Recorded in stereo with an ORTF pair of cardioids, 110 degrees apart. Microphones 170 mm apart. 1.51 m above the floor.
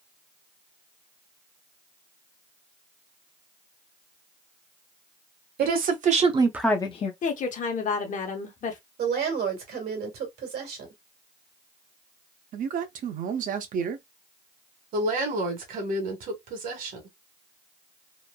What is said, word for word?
It is sufficiently private here. Take your time about it, madam, but the landlords come in and took possession. Have you got two homes? Asked Peter. The landlords come in and took possession.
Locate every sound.
5.6 s a woman speaking: 65° right, 1.4 m; by 7.1 s 45° left, 0.8 m
7.2 s a woman speaking: 50° left, 1.0 m
9.0 s a woman speaking: 65° right, 1.5 m
12.5 s a man speaking: 50° right, 0.7 m
14.9 s a woman speaking: 55° right, 1.5 m